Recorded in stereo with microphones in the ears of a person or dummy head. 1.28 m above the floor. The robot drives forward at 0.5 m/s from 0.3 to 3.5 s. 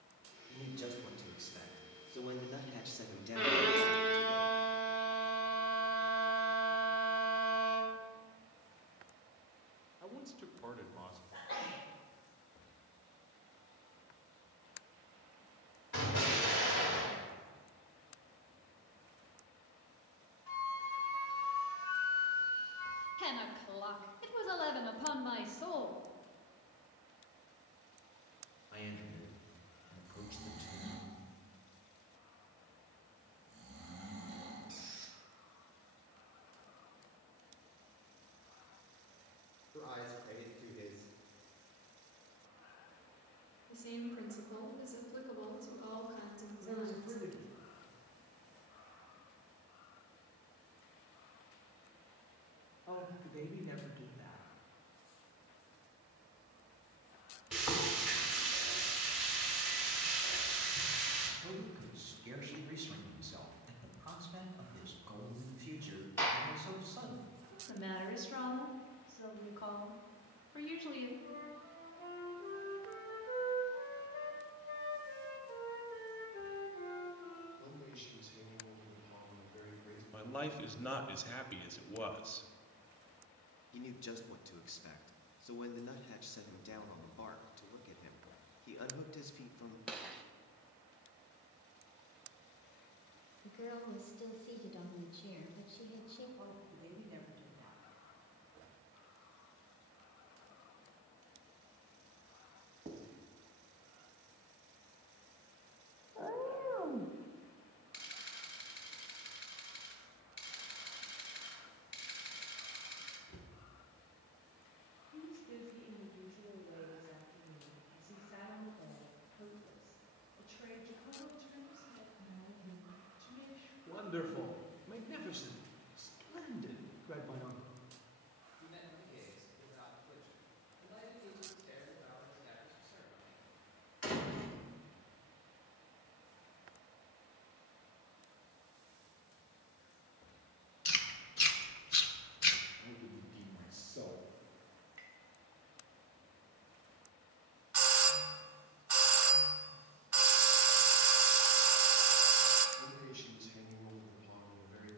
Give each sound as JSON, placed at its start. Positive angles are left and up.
{"t": 0.5, "sound": "a man speaking", "side_deg": 20, "distance_m": 1.9}
{"t": 3.4, "sound": "a violin", "side_deg": 10, "distance_m": 1.4}
{"t": 10.0, "sound": "a man speaking", "side_deg": 0, "distance_m": 0.7}
{"t": 11.3, "sound": "a sneeze", "side_deg": 80, "distance_m": 3.5}
{"t": 15.9, "sound": "an explosion", "side_deg": 55, "distance_m": 1.8}
{"t": 20.5, "sound": "a flute", "side_deg": 25, "distance_m": 1.7}
{"t": 23.2, "sound": "a woman speaking", "side_deg": 30, "distance_m": 0.8}
{"t": 28.7, "sound": "a man speaking", "side_deg": 50, "distance_m": 1.9}
{"t": 30.1, "sound": "snoring", "side_deg": -35, "distance_m": 1.3}
{"t": 34.7, "sound": "a squeak", "side_deg": 60, "distance_m": 1.4}
{"t": 39.7, "sound": "a man speaking", "side_deg": 25, "distance_m": 0.9}
{"t": 43.7, "sound": "a woman speaking", "side_deg": 50, "distance_m": 1.6}
{"t": 46.6, "sound": "a man speaking", "side_deg": -5, "distance_m": 1.1}
{"t": 52.9, "sound": "a woman speaking", "side_deg": 15, "distance_m": 1.1}
{"t": 57.5, "sound": "frying", "side_deg": -5, "distance_m": 1.7}
{"t": 61.4, "sound": "a man speaking", "side_deg": -15, "distance_m": 1.7}
{"t": 66.2, "sound": "a gunshot", "side_deg": 10, "distance_m": 2.5}
{"t": 67.5, "sound": "a woman speaking", "side_deg": 70, "distance_m": 1.4}
{"t": 71.2, "sound": "a flute", "side_deg": 80, "distance_m": 2.5}
{"t": 77.6, "sound": "a man speaking", "side_deg": 80, "distance_m": 3.0}
{"t": 80.1, "sound": "a man speaking", "side_deg": 10, "distance_m": 0.6}
{"t": 83.7, "sound": "a man speaking", "side_deg": 65, "distance_m": 0.7}
{"t": 89.9, "sound": "a gunshot", "side_deg": 5, "distance_m": 0.6}
{"t": 93.4, "sound": "a woman speaking", "side_deg": 55, "distance_m": 1.3}
{"t": 96.4, "sound": "a woman speaking", "side_deg": -20, "distance_m": 1.4}
{"t": 102.8, "sound": "writing", "side_deg": -25, "distance_m": 1.2}
{"t": 106.2, "sound": "a cat meowing", "side_deg": 0, "distance_m": 0.7}
{"t": 107.9, "sound": "a camera shutter", "side_deg": 25, "distance_m": 2.5}
{"t": 113.3, "sound": "a cupboard door", "side_deg": 85, "distance_m": 1.1}
{"t": 115.1, "sound": "a woman speaking", "side_deg": 80, "distance_m": 2.0}
{"t": 121.0, "sound": "a woman speaking", "side_deg": 55, "distance_m": 2.5}
{"t": 123.9, "sound": "a man speaking", "side_deg": 20, "distance_m": 1.6}
{"t": 128.6, "sound": "a man speaking", "side_deg": 80, "distance_m": 2.5}
{"t": 134.0, "sound": "a door slam", "side_deg": 40, "distance_m": 2.0}
{"t": 140.8, "sound": "chewing", "side_deg": 55, "distance_m": 0.7}
{"t": 142.8, "sound": "a man speaking", "side_deg": 75, "distance_m": 1.1}
{"t": 145.0, "sound": "tapping", "side_deg": -15, "distance_m": 0.6}
{"t": 147.7, "sound": "a doorbell", "side_deg": -10, "distance_m": 0.7}
{"t": 152.8, "sound": "a man speaking", "side_deg": 55, "distance_m": 1.8}